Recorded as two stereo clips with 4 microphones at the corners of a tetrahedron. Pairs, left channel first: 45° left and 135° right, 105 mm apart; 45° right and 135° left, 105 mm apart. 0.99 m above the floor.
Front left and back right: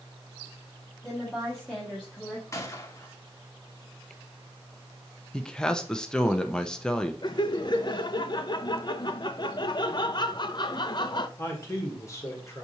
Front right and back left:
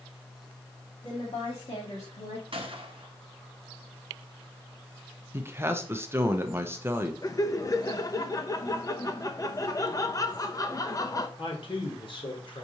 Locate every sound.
1.0 s a woman speaking: 45° right, 2 m; by 2.4 s 30° right, 1.1 m
2.5 s a gunshot: 105° left, 0.8 m
5.3 s a man speaking: 120° left, 0.5 m
7.2 s laughter: 5° left, 0.5 m
11.4 s a man speaking: 15° right, 1.4 m